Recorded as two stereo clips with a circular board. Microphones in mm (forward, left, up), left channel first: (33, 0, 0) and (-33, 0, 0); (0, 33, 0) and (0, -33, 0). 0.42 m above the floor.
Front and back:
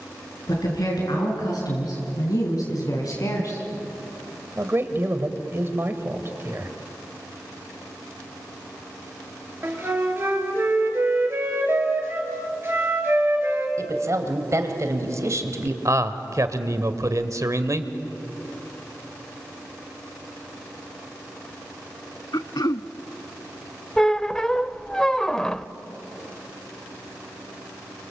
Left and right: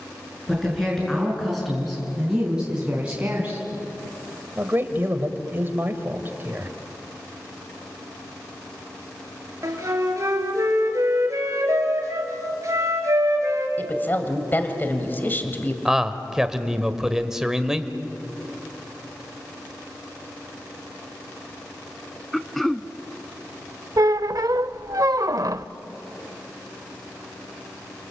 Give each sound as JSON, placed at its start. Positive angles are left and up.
{"t": 0.5, "sound": "a woman speaking", "azimuth_deg": 10, "distance_m": 7.0}
{"t": 4.6, "sound": "a man speaking", "azimuth_deg": -135, "distance_m": 2.0}
{"t": 9.6, "sound": "a flute", "azimuth_deg": -125, "distance_m": 3.5}
{"t": 13.8, "sound": "a woman speaking", "azimuth_deg": 150, "distance_m": 2.0}
{"t": 15.8, "sound": "a man speaking", "azimuth_deg": -170, "distance_m": 1.6}
{"t": 22.3, "sound": "throat clearing", "azimuth_deg": 5, "distance_m": 0.7}
{"t": 24.0, "sound": "a squeak", "azimuth_deg": -80, "distance_m": 0.6}